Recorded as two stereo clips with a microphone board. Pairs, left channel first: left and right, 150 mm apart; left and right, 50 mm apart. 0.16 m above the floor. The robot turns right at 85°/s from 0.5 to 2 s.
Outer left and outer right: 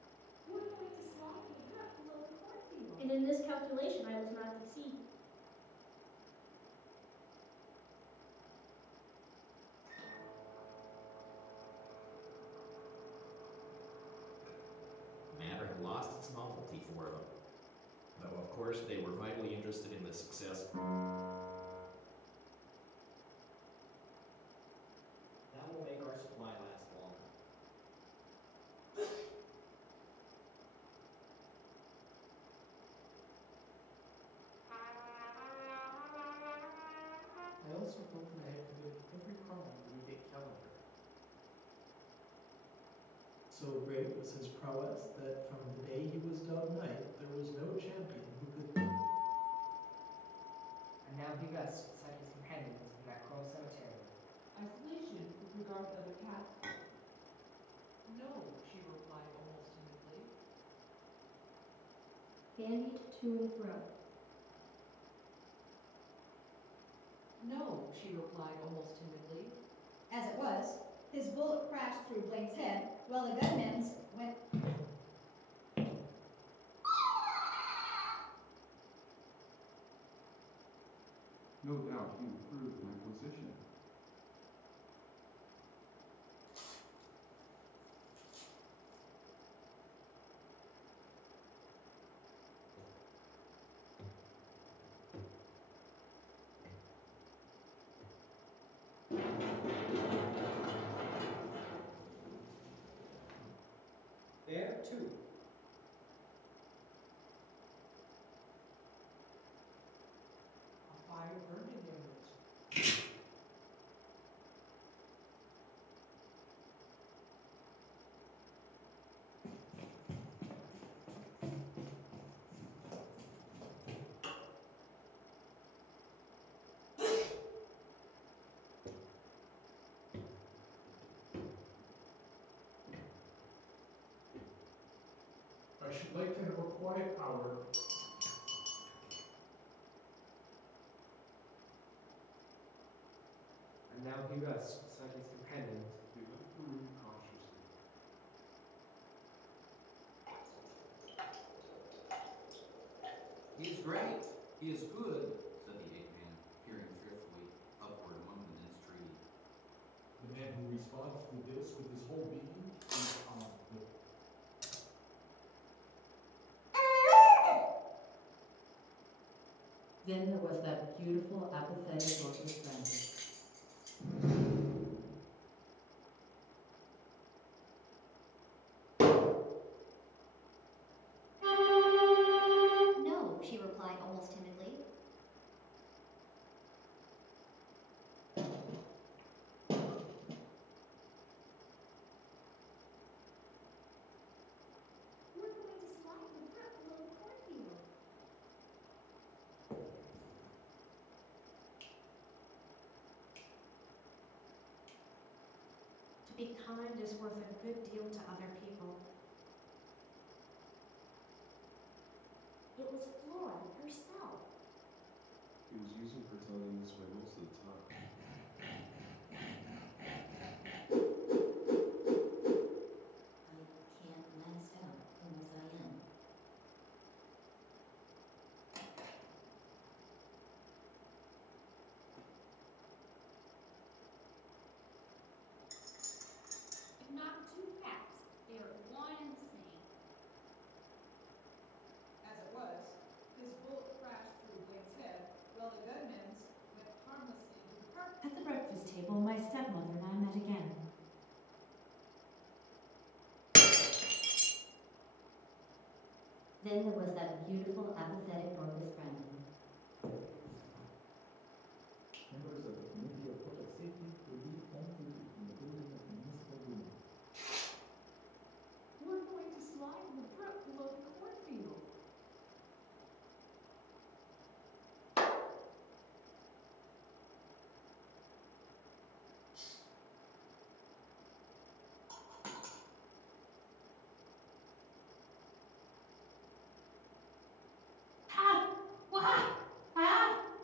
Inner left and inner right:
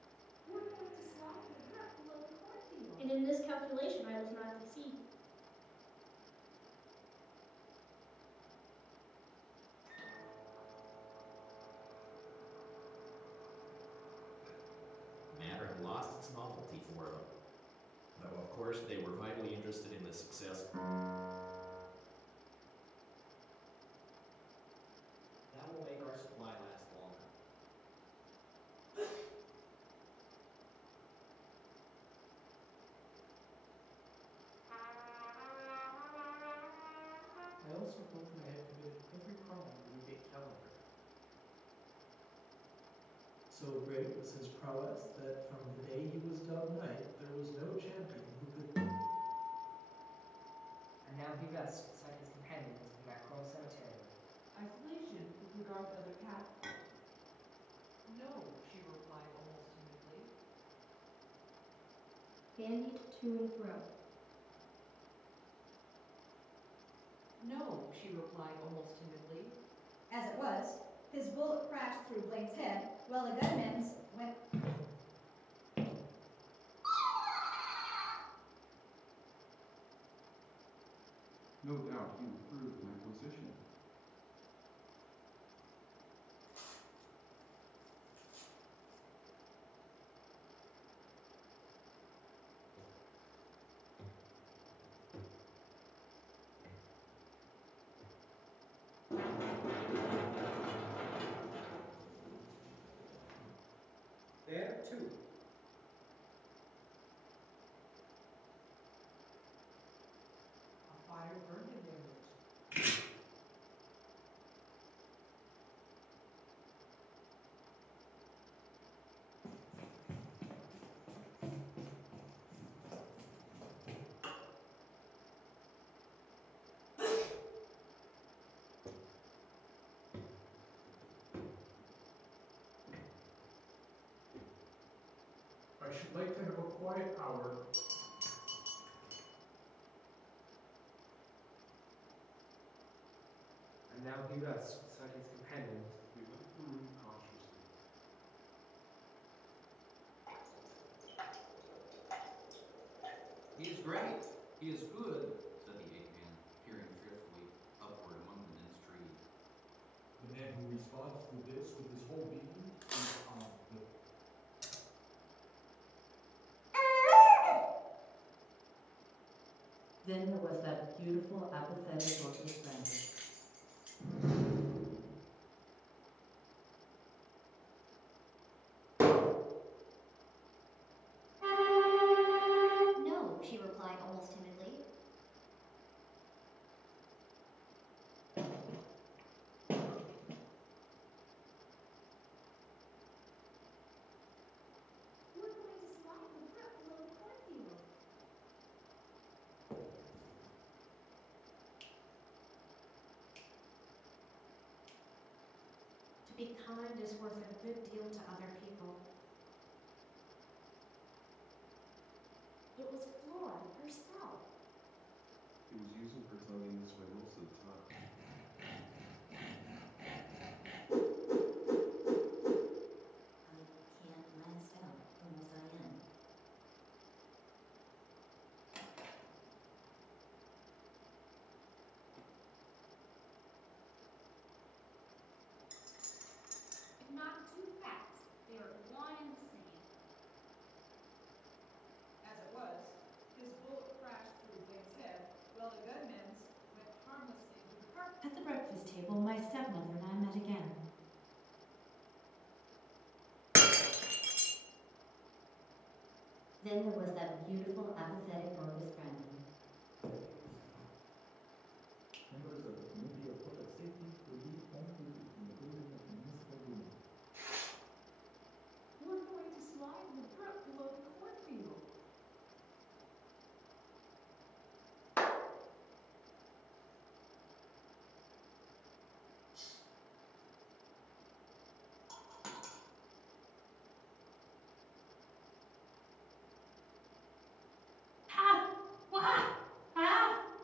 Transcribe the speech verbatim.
And in this calculation, I was not to exceed. The matter had lost its novelty for them, though of course they were vitally interested in the success. That will make our supply last longer. I also thought that I had committed every crime beneath a calendar. So great was his prowess that from the day he was dubbed knight, there was no champion who could... And now he rests beside his companions in that cruel cemetery. Isolation with regard to other cats? No, she replied almost timidly. Bandied to and fro. No, she replied almost timidly. As it was, his bullet crashed through Blaine's head, while the gunman's went... No doubt you improved my position. There, too. A fire burned in their midst. I should like to have a quiet hour. And now he rests beside his companions. They left the room cautiously. He is great. He is good, said the ape-man, peering fearfully upward among the dense trees. The man who responds to this with his whole being is on the... Then there was that beautiful, apathetic look of friend. No, she replied almost timidly. We're going to slide in the brook below the cornfield. To be kind is worth a good deal to other people. It was Flora herself. He was using her tongue in this way most of the time. I can't last out unless I am. Not two facts. They are one and the same. As it was, his bullet crashed through Blaine's head, while the gunman's went harmlessly into the park. At the breakfast table, my stepmother and I met again. Then there was that beautiful, apathetic, Dorcas Brandon. Members of the Committee of Public Safety will be on duty in the building of the Municipal Duma. We're going to slide in the brook below the cornfield.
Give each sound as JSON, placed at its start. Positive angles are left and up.
{"t": 0.5, "sound": "a woman speaking", "side_deg": 0, "distance_m": 1.3}
{"t": 3.0, "sound": "a woman speaking", "side_deg": 15, "distance_m": 1.2}
{"t": 9.9, "sound": "a microwave", "side_deg": -15, "distance_m": 1.1}
{"t": 15.3, "sound": "a man speaking", "side_deg": 5, "distance_m": 1.1}
{"t": 20.7, "sound": "a piano", "side_deg": -45, "distance_m": 1.5}
{"t": 25.5, "sound": "a man speaking", "side_deg": 15, "distance_m": 1.6}
{"t": 28.9, "sound": "a sneeze", "side_deg": -30, "distance_m": 1.7}
{"t": 34.6, "sound": "a trumpet", "side_deg": 0, "distance_m": 1.1}
{"t": 37.6, "sound": "a man speaking", "side_deg": 25, "distance_m": 1.3}
{"t": 43.5, "sound": "a man speaking", "side_deg": 0, "distance_m": 1.7}
{"t": 48.8, "sound": "a guitar", "side_deg": -15, "distance_m": 0.9}
{"t": 51.0, "sound": "a man speaking", "side_deg": -10, "distance_m": 1.6}
{"t": 54.5, "sound": "a woman speaking", "side_deg": -35, "distance_m": 1.6}
{"t": 56.6, "sound": "a clink", "side_deg": -15, "distance_m": 0.7}
{"t": 58.1, "sound": "a woman speaking", "side_deg": 5, "distance_m": 1.8}
{"t": 62.6, "sound": "a woman speaking", "side_deg": -15, "distance_m": 1.8}
{"t": 67.4, "sound": "a woman speaking", "side_deg": -30, "distance_m": 1.3}
{"t": 70.1, "sound": "a woman speaking", "side_deg": 50, "distance_m": 2.0}
{"t": 73.4, "sound": "footsteps", "side_deg": 50, "distance_m": 1.5}
{"t": 76.8, "sound": "laughter", "side_deg": -10, "distance_m": 1.1}
{"t": 81.6, "sound": "a man speaking", "side_deg": 20, "distance_m": 1.1}
{"t": 86.5, "sound": "tearing paper", "side_deg": 40, "distance_m": 1.3}
{"t": 92.8, "sound": "footsteps", "side_deg": 30, "distance_m": 1.2}
{"t": 99.1, "sound": "running footsteps", "side_deg": 65, "distance_m": 1.3}
{"t": 104.5, "sound": "a man speaking", "side_deg": -60, "distance_m": 2.0}
{"t": 110.9, "sound": "a woman speaking", "side_deg": 40, "distance_m": 2.0}
{"t": 112.7, "sound": "chopping", "side_deg": -50, "distance_m": 1.5}
{"t": 119.4, "sound": "running footsteps", "side_deg": 65, "distance_m": 0.9}
{"t": 124.2, "sound": "dishes clattering", "side_deg": -60, "distance_m": 1.8}
{"t": 127.0, "sound": "a sneeze", "side_deg": 45, "distance_m": 1.4}
{"t": 128.8, "sound": "footsteps", "side_deg": -70, "distance_m": 0.5}
{"t": 135.8, "sound": "a man speaking", "side_deg": -50, "distance_m": 2.0}
{"t": 137.7, "sound": "a bell", "side_deg": -55, "distance_m": 0.9}
{"t": 143.9, "sound": "a man speaking", "side_deg": 30, "distance_m": 1.6}
{"t": 146.1, "sound": "a man speaking", "side_deg": 20, "distance_m": 1.7}
{"t": 150.3, "sound": "dripping", "side_deg": 75, "distance_m": 1.3}
{"t": 153.6, "sound": "a man speaking", "side_deg": -20, "distance_m": 1.2}
{"t": 160.2, "sound": "a man speaking", "side_deg": 25, "distance_m": 1.7}
{"t": 162.8, "sound": "tearing paper", "side_deg": 30, "distance_m": 0.7}
{"t": 164.6, "sound": "scissors", "side_deg": 0, "distance_m": 1.0}
{"t": 166.7, "sound": "a baby crying", "side_deg": 30, "distance_m": 0.6}
{"t": 170.0, "sound": "a woman speaking", "side_deg": 40, "distance_m": 1.6}
{"t": 172.0, "sound": "keys jangling", "side_deg": -25, "distance_m": 1.4}
{"t": 174.0, "sound": "a door slam", "side_deg": -5, "distance_m": 1.5}
{"t": 179.0, "sound": "hammering", "side_deg": -60, "distance_m": 1.4}
{"t": 181.4, "sound": "a violin", "side_deg": -60, "distance_m": 2.5}
{"t": 183.0, "sound": "a woman speaking", "side_deg": 0, "distance_m": 1.3}
{"t": 188.4, "sound": "a thud", "side_deg": -35, "distance_m": 0.5}
{"t": 195.3, "sound": "a woman speaking", "side_deg": 25, "distance_m": 1.6}
{"t": 199.7, "sound": "a finger snap", "side_deg": 15, "distance_m": 0.8}
{"t": 206.3, "sound": "a woman speaking", "side_deg": 5, "distance_m": 1.2}
{"t": 212.8, "sound": "a woman speaking", "side_deg": 10, "distance_m": 1.7}
{"t": 215.7, "sound": "a man speaking", "side_deg": -40, "distance_m": 1.4}
{"t": 217.9, "sound": "sawing", "side_deg": -15, "distance_m": 1.4}
{"t": 220.9, "sound": "a whoosh", "side_deg": 85, "distance_m": 1.1}
{"t": 223.4, "sound": "a woman speaking", "side_deg": 45, "distance_m": 1.5}
{"t": 228.7, "sound": "a drawer", "side_deg": -20, "distance_m": 0.9}
{"t": 235.7, "sound": "cutlery clinking", "side_deg": -20, "distance_m": 0.9}
{"t": 237.0, "sound": "a woman speaking", "side_deg": 40, "distance_m": 1.4}
{"t": 242.2, "sound": "a woman speaking", "side_deg": 35, "distance_m": 1.9}
{"t": 248.2, "sound": "a woman speaking", "side_deg": 20, "distance_m": 1.0}
{"t": 253.6, "sound": "breaking glass", "side_deg": -60, "distance_m": 0.6}
{"t": 256.6, "sound": "a woman speaking", "side_deg": -10, "distance_m": 1.5}
{"t": 260.0, "sound": "a finger snap", "side_deg": -15, "distance_m": 1.1}
{"t": 262.3, "sound": "a man speaking", "side_deg": -35, "distance_m": 1.4}
{"t": 267.3, "sound": "tearing paper", "side_deg": -55, "distance_m": 0.7}
{"t": 269.0, "sound": "a woman speaking", "side_deg": -5, "distance_m": 1.5}
{"t": 275.2, "sound": "a clap", "side_deg": 45, "distance_m": 1.4}
{"t": 279.5, "sound": "a hiss", "side_deg": -5, "distance_m": 1.1}
{"t": 282.1, "sound": "a dropped coin", "side_deg": -10, "distance_m": 1.2}
{"t": 288.3, "sound": "a scream", "side_deg": -25, "distance_m": 1.2}